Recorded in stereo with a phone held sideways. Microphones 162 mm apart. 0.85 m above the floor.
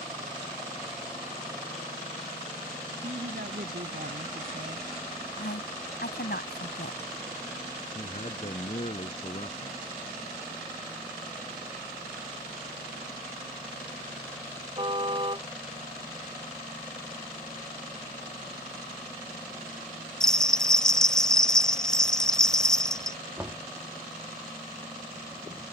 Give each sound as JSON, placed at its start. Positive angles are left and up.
{"t": 3.0, "sound": "a woman speaking", "side_deg": -65}
{"t": 5.4, "sound": "a woman speaking", "side_deg": 85}
{"t": 8.0, "sound": "a man speaking", "side_deg": 45}
{"t": 14.8, "sound": "a car horn", "side_deg": -30}
{"t": 20.2, "sound": "a bell", "side_deg": 5}
{"t": 23.4, "sound": "knocking", "side_deg": -15}